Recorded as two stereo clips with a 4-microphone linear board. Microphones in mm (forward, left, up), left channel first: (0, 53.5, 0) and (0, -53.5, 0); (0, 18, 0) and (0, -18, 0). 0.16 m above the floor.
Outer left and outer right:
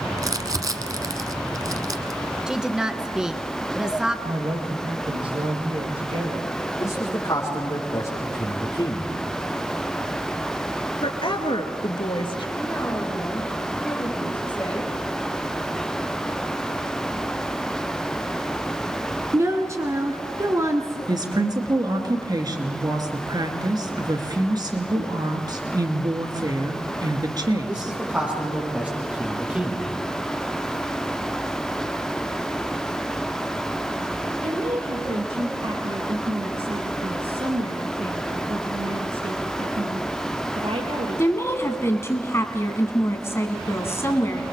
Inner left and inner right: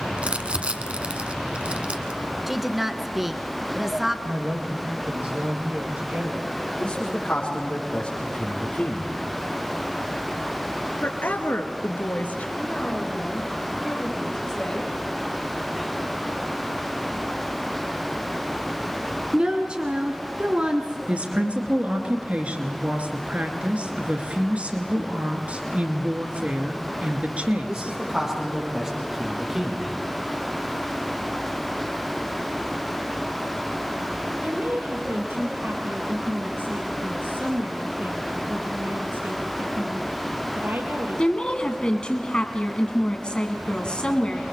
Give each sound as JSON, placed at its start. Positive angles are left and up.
{"t": 0.2, "sound": "crumpling", "side_deg": -35, "distance_m": 0.9}
{"t": 2.5, "sound": "a woman speaking", "side_deg": -5, "distance_m": 1.6}
{"t": 4.2, "sound": "a woman speaking", "side_deg": -50, "distance_m": 3.0}
{"t": 6.8, "sound": "a man speaking", "side_deg": 25, "distance_m": 7.0}
{"t": 11.0, "sound": "a woman speaking", "side_deg": 55, "distance_m": 2.5}
{"t": 12.6, "sound": "a woman speaking", "side_deg": 10, "distance_m": 7.5}
{"t": 19.3, "sound": "a woman speaking", "side_deg": -30, "distance_m": 1.4}
{"t": 21.1, "sound": "a woman speaking", "side_deg": -40, "distance_m": 2.5}
{"t": 27.7, "sound": "a man speaking", "side_deg": -10, "distance_m": 6.0}
{"t": 34.4, "sound": "a woman speaking", "side_deg": -65, "distance_m": 4.0}
{"t": 41.2, "sound": "a woman speaking", "side_deg": 25, "distance_m": 1.6}